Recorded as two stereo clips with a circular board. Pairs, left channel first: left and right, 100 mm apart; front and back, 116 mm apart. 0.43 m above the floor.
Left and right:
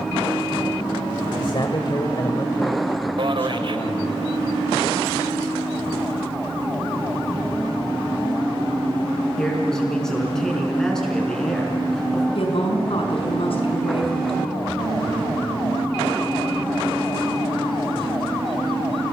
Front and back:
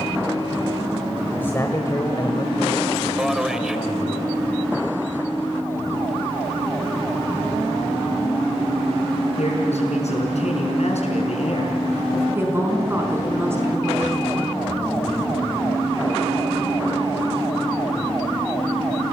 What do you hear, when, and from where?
1.4 s a man speaking: 70° left, 1.6 m; by 4.2 s 15° left, 2.5 m
3.2 s a man speaking: 95° right, 1.8 m
9.4 s a man speaking: 5° left, 5.5 m
12.3 s a woman speaking: 110° left, 5 m